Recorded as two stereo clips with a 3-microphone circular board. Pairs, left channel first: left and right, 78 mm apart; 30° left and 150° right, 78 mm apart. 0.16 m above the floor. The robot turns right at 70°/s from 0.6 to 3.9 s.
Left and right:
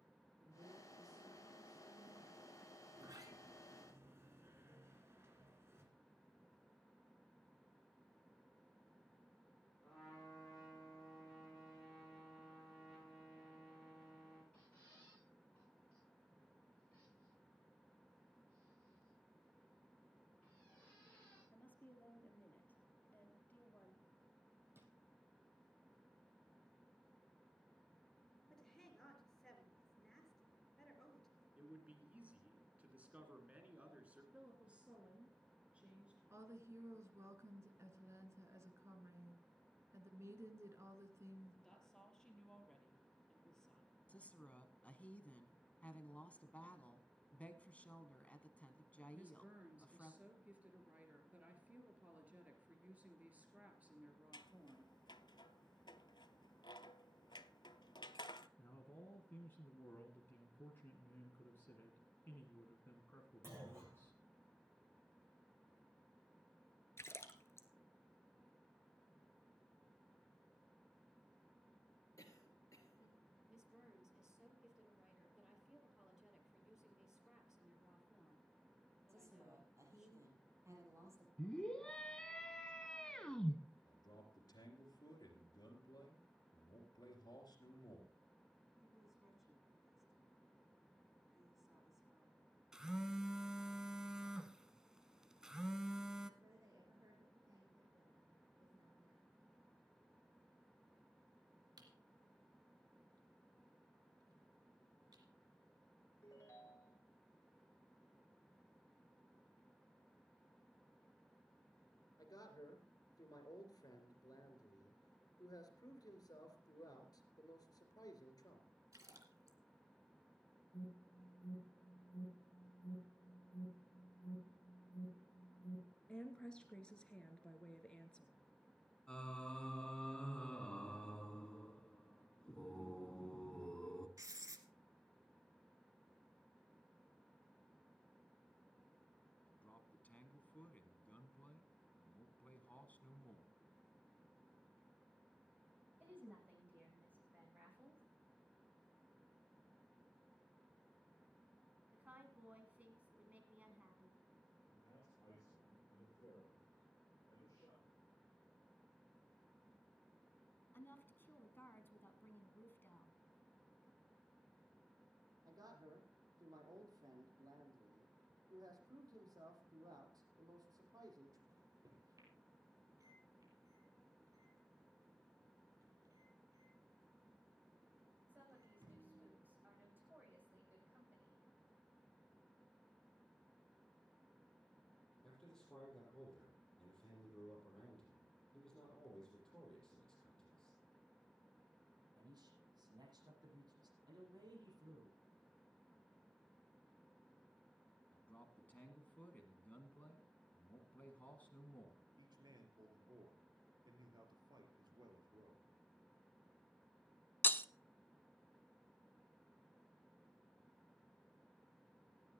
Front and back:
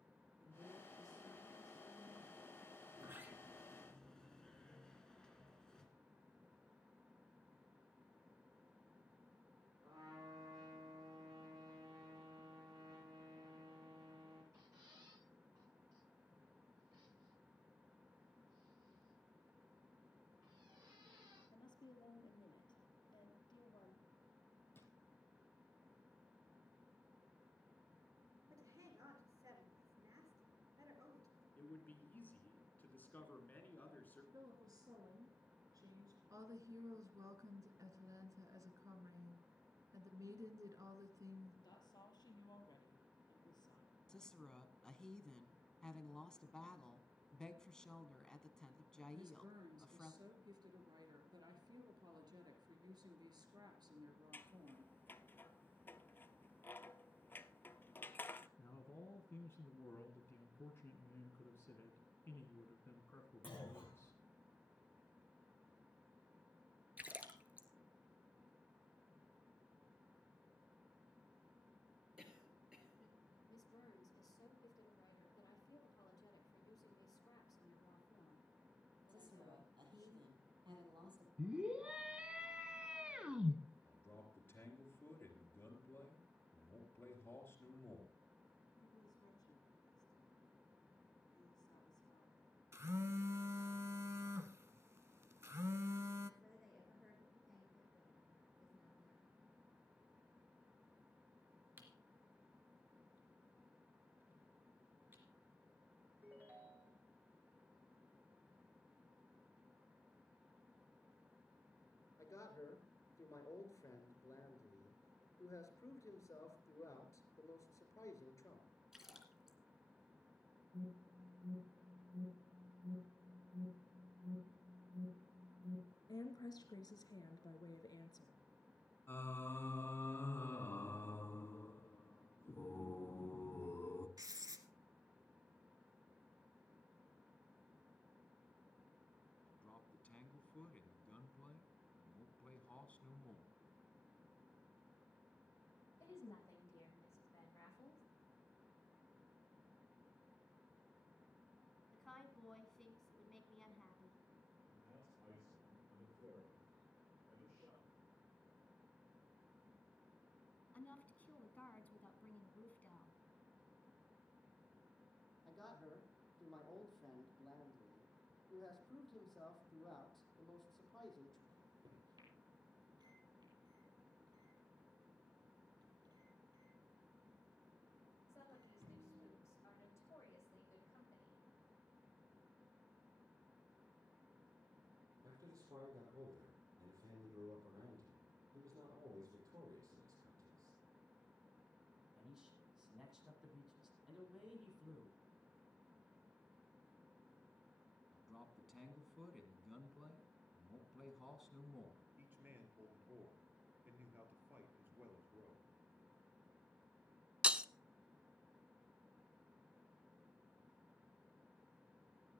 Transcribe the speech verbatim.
It would be easy to discover many other circles. Philip was sullen, changed. All the heroes welcomed Atalanta as a comrade, and the maiden did all the things. That's all she knew already. It was silent. Sisera, a heathen, having lost a battle, begged for shelter at the tent of Jael. Miss Burns is so gifted a writer that I feel apologetic for using these scraps in their raw form. Now, of all things in the world that the unfortunate man could have said, any would have been preferable to us. Miss Burns is so gifted a writer that I feel apologetic for using these scraps in their raw form. Sisera, a heathen, having lost a... Drop the tanglefoot and the gunplay, and won't play horse no more. I got her through my old friend Blandly, who has proved himself throughout the most surprising charm. Anne pressed Grace's hand by way of answer. Uh, oh. Drop the tanglefoot in the gunplay. Won't play horse no more. It is nothing, dear Missus Van Raffles. The kind boy thinks it would make me unhappy. That's ice on the floor. And a shot. Enough to kill the guards without bringing the roof down. I got her through my old friend Blandly, who has proved himself throughout the most surprising truth. Some of these new spooks are notoriously good company. After the squire got older and the family grew up around him, he was not always victorious in his contests. Then he snatched up the beaches, and away he flew. Dropped the tanglefoot in the gunplay, and won't play horse no more. Each man pulled a board, and knew how to fight as well as row.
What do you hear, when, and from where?
0.4 s a woman speaking: 90° right, 6.5 m; by 2.5 s 45° left, 6.5 m
2.9 s a sliding door: 120° right, 2.5 m; by 5.9 s 45° right, 2.5 m
9.8 s a trumpet: 175° left, 8.5 m
14.5 s a squeak: 165° left, 9 m
21.5 s a woman speaking: 25° left, 3.5 m
24.8 s a drawer: 30° right, 1.6 m
28.5 s a woman speaking: 175° left, 3.5 m
31.6 s a man speaking: 25° right, 2 m
34.3 s a woman speaking: 160° right, 2 m
36.3 s a woman speaking: 125° right, 2.0 m
41.6 s a woman speaking: 10° left, 3 m
44.1 s a woman speaking: 90° left, 1.1 m
49.1 s a woman speaking: 160° right, 3 m
54.3 s scissors: 90° left, 0.5 m
58.6 s a man speaking: 55° left, 1.3 m
63.4 s a clunk: 35° right, 8.5 m
67.0 s a splash: 140° left, 1.1 m
72.2 s a cough: 130° left, 3.5 m
73.5 s a woman speaking: 10° right, 4 m
79.1 s a woman speaking: 140° right, 5.5 m
81.4 s a scream: 150° left, 1.1 m
83.8 s a man speaking: 90° left, 3 m
88.8 s a woman speaking: 5° right, 10 m
92.7 s a phone buzzing: 165° right, 0.8 m
96.4 s a woman speaking: 60° right, 2.5 m
101.8 s typing on a keyboard: 90° right, 3 m
106.2 s a ringtone: 145° left, 3 m
112.2 s a man speaking: 70° left, 3 m
118.9 s a splash: 65° right, 2.5 m
120.7 s an alarm: 155° left, 8 m
126.1 s a woman speaking: 15° left, 2 m
129.1 s singing: 25° left, 1.0 m
134.2 s writing: 125° right, 1.5 m
139.4 s a man speaking: 65° left, 1.2 m
146.0 s a woman speaking: 25° right, 8.5 m
151.9 s a woman speaking: 45° right, 1.4 m
154.7 s a man speaking: 145° left, 6 m
160.7 s a woman speaking: 75° left, 1.2 m
165.4 s a man speaking: 55° right, 5 m
171.5 s a microwave: 130° right, 4.5 m
178.3 s a woman speaking: 25° right, 8 m
185.2 s a man speaking: 170° left, 5 m
192.2 s a man speaking: 65° right, 7.5 m
198.1 s a man speaking: 125° left, 1.5 m
202.2 s a man speaking: 85° right, 3.5 m
207.4 s breaking glass: 140° left, 0.5 m